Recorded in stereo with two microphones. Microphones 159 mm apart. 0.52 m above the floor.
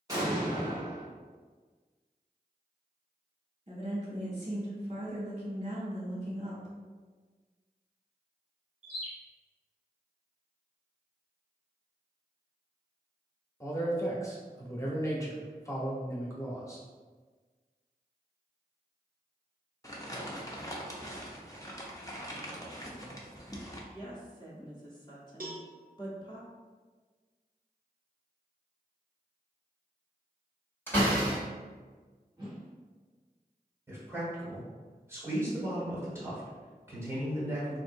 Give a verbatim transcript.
Evidently, it seemed farther looking down than looking up. All their effects of whatever nature follow mnemic laws. Yes, said Missus Sutton, but Pop If practicable, squeeze the bottom of the tuft containing the neck of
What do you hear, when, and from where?
0.1 s an explosion: 20° right (ahead or behind), 1.2 m
3.7 s a woman speaking: 45° right (ahead or behind), 1.3 m
8.8 s a bird: 35° right (ahead or behind), 1.7 m
13.6 s a man speaking: 20° left (ahead or behind), 0.8 m
19.8 s crumpling: 20° left (ahead or behind), 0.6 m
23.9 s a woman speaking: 25° left (ahead or behind), 0.9 m
25.4 s a cowbell: 65° right (ahead or behind), 0.6 m
30.9 s a door slam: 15° left (ahead or behind), 1.6 m
32.4 s a whoosh: 25° right (ahead or behind), 1.0 m
33.9 s a man speaking: 15° right (ahead or behind), 1.6 m